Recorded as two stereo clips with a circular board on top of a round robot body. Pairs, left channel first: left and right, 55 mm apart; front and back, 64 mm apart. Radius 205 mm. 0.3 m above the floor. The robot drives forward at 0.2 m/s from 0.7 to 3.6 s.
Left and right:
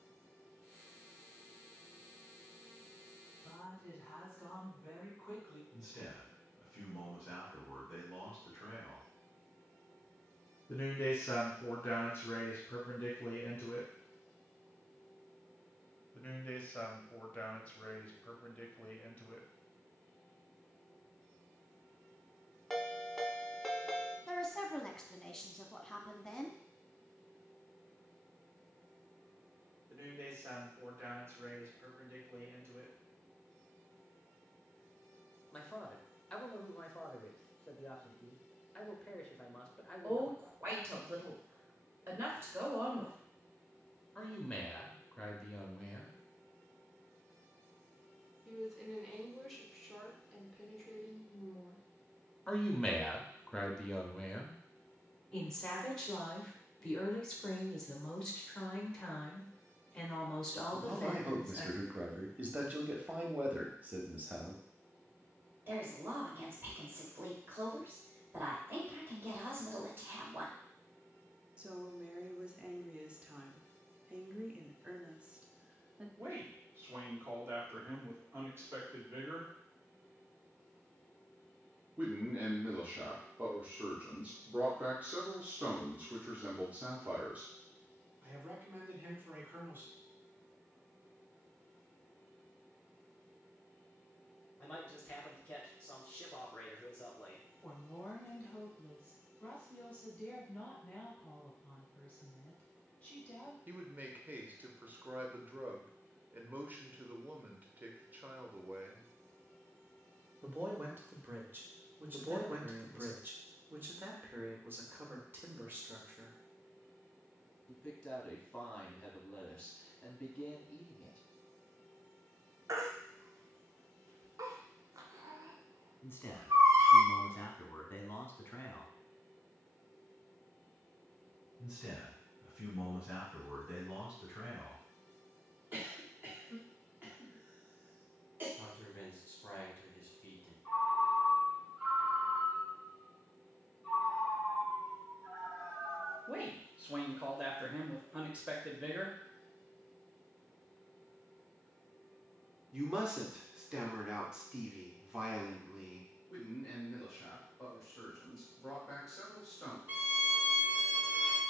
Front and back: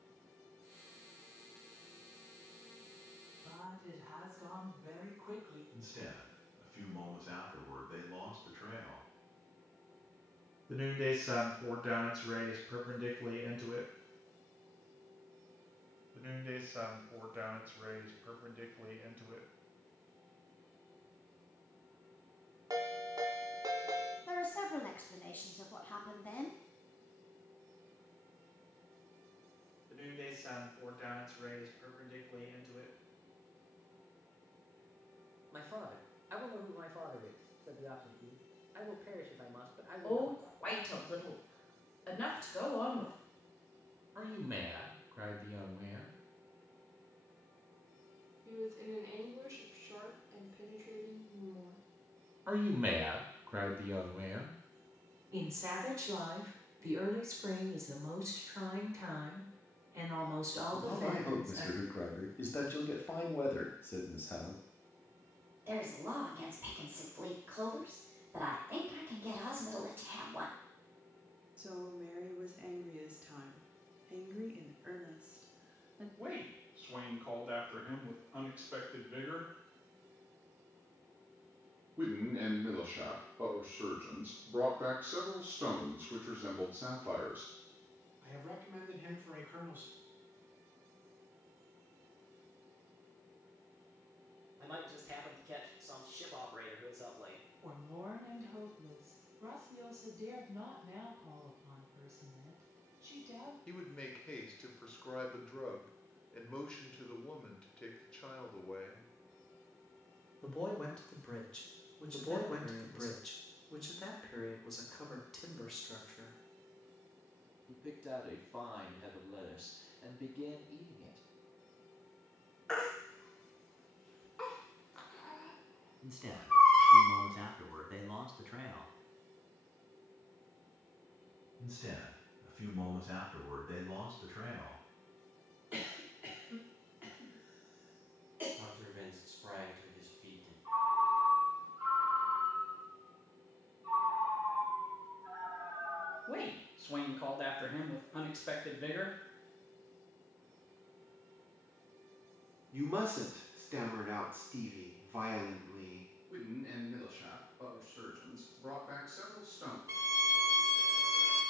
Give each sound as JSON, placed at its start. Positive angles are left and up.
{"t": 3.4, "sound": "a man speaking", "azimuth_deg": 140, "distance_m": 2.5}
{"t": 5.7, "sound": "a man speaking", "azimuth_deg": 175, "distance_m": 2.5}
{"t": 10.7, "sound": "a man speaking", "azimuth_deg": 115, "distance_m": 1.3}
{"t": 16.1, "sound": "a man speaking", "azimuth_deg": 140, "distance_m": 1.0}
{"t": 22.7, "sound": "a ringtone", "azimuth_deg": 175, "distance_m": 0.5}
{"t": 24.3, "sound": "a woman speaking", "azimuth_deg": 20, "distance_m": 0.9}
{"t": 29.9, "sound": "a man speaking", "azimuth_deg": -95, "distance_m": 1.8}
{"t": 35.5, "sound": "a man speaking", "azimuth_deg": 155, "distance_m": 1.0}
{"t": 40.0, "sound": "a woman speaking", "azimuth_deg": -70, "distance_m": 1.8}
{"t": 44.1, "sound": "a man speaking", "azimuth_deg": 165, "distance_m": 1.2}
{"t": 48.5, "sound": "a woman speaking", "azimuth_deg": 180, "distance_m": 1.3}
{"t": 52.5, "sound": "a man speaking", "azimuth_deg": 160, "distance_m": 0.9}
{"t": 55.3, "sound": "a woman speaking", "azimuth_deg": 165, "distance_m": 1.3}
{"t": 60.7, "sound": "a man speaking", "azimuth_deg": -40, "distance_m": 1.1}
{"t": 65.7, "sound": "a woman speaking", "azimuth_deg": -130, "distance_m": 1.8}
{"t": 71.6, "sound": "a woman speaking", "azimuth_deg": -135, "distance_m": 0.9}
{"t": 76.2, "sound": "a man speaking", "azimuth_deg": -115, "distance_m": 1.6}
{"t": 82.0, "sound": "a man speaking", "azimuth_deg": -140, "distance_m": 1.1}
{"t": 88.2, "sound": "a man speaking", "azimuth_deg": -130, "distance_m": 1.6}
{"t": 94.6, "sound": "a man speaking", "azimuth_deg": 155, "distance_m": 1.8}
{"t": 97.6, "sound": "a woman speaking", "azimuth_deg": 150, "distance_m": 1.4}
{"t": 103.7, "sound": "a man speaking", "azimuth_deg": -65, "distance_m": 0.9}
{"t": 110.4, "sound": "a man speaking", "azimuth_deg": -70, "distance_m": 1.2}
{"t": 112.1, "sound": "a man speaking", "azimuth_deg": -80, "distance_m": 1.3}
{"t": 117.7, "sound": "a man speaking", "azimuth_deg": 135, "distance_m": 1.5}
{"t": 122.7, "sound": "a baby crying", "azimuth_deg": -80, "distance_m": 0.6}
{"t": 126.0, "sound": "a man speaking", "azimuth_deg": 115, "distance_m": 1.0}
{"t": 131.6, "sound": "a man speaking", "azimuth_deg": -160, "distance_m": 2.5}
{"t": 135.7, "sound": "a cough", "azimuth_deg": -130, "distance_m": 1.7}
{"t": 138.6, "sound": "a man speaking", "azimuth_deg": 145, "distance_m": 1.8}
{"t": 140.7, "sound": "a ringtone", "azimuth_deg": -170, "distance_m": 1.5}
{"t": 146.3, "sound": "a man speaking", "azimuth_deg": -60, "distance_m": 1.0}
{"t": 152.7, "sound": "a man speaking", "azimuth_deg": -155, "distance_m": 1.0}
{"t": 156.3, "sound": "a man speaking", "azimuth_deg": 175, "distance_m": 2.0}
{"t": 159.9, "sound": "a violin", "azimuth_deg": -145, "distance_m": 0.7}